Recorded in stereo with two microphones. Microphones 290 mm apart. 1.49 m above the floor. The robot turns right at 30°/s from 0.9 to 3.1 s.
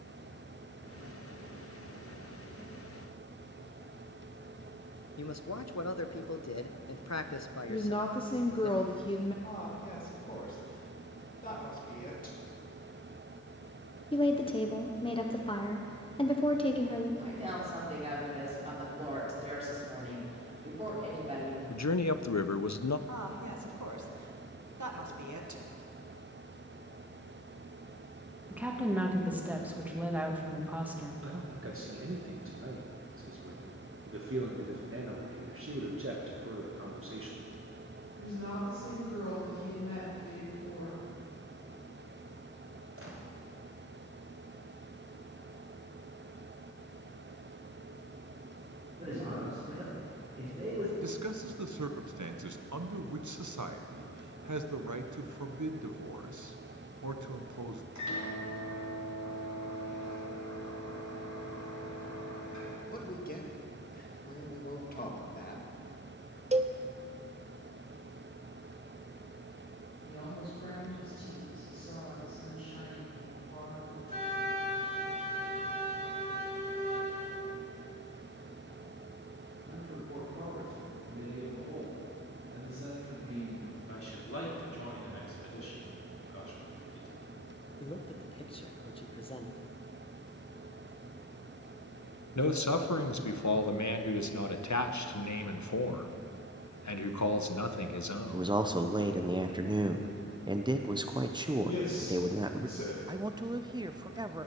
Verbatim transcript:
You must watch what other people did and practice by yourself. It is not the same girl that he had... Ah, yes, of course. That must be it. He laid the table, made up the fire, and before taking her... I found something out of this on the floor upstairs this morning, before anybody... The journey up the river was not... Ah, yes, of course. That must be it. The captain mounted the steps which led out from the postern. I don't think I said anything tonight, says Ruth, with the feeling that if Anna were here, she would object to further conversation. It is not the same girl that he had met the day before. Discusses the circumstances under which society has the right to forbid divorce or to impose... What we get, we won't talk about. He almost ground his teeth as he saw the sun shining far away. And to report progress from the day of the whole, and the set for the... I should like to join an expedition. He looked at the picture which he presented. No sufferings befall the man who is not attached to name and form, and who calls nothing his own. It was also late in the afternoon, and Dick was quite sure yes. they would not... I want to live here forever.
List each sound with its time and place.
5.2 s a man speaking: 65° left (ahead or behind), 0.7 m
7.7 s a woman speaking: 20° left (ahead or behind), 0.6 m
9.4 s a woman speaking: 30° left (ahead or behind), 2.5 m
14.1 s a woman speaking: 20° left (ahead or behind), 0.8 m
17.2 s a woman speaking: 20° right (ahead or behind), 3.5 m
21.7 s a man speaking: 65° left (ahead or behind), 0.5 m
23.1 s a woman speaking: 85° right, 1.5 m
28.5 s a woman speaking: 5° right (ahead or behind), 1.5 m
31.2 s a man speaking: 45° right (ahead or behind), 1.2 m
38.2 s a woman speaking: 60° left (ahead or behind), 5.5 m
43.0 s a gunshot: 50° right (ahead or behind), 1.8 m
49.0 s a man speaking: 25° right (ahead or behind), 4 m
51.0 s a man speaking: 85° right, 0.9 m
58.0 s a microwave: 75° left (ahead or behind), 2.5 m
62.9 s a man speaking: 30° left (ahead or behind), 1.8 m
66.5 s a cowbell: 25° right (ahead or behind), 0.6 m
70.0 s a woman speaking: 50° left (ahead or behind), 5.5 m
74.1 s a flute: 30° right (ahead or behind), 2.5 m
79.7 s a man speaking: 45° right (ahead or behind), 4.5 m
83.9 s a man speaking: 50° left (ahead or behind), 3 m
87.8 s a man speaking: 20° left (ahead or behind), 1.0 m
92.3 s a man speaking: 75° left (ahead or behind), 0.9 m
98.3 s a man speaking: 15° right (ahead or behind), 0.6 m
101.7 s a man speaking: 70° left (ahead or behind), 1.9 m
103.1 s a man speaking: 15° right (ahead or behind), 0.6 m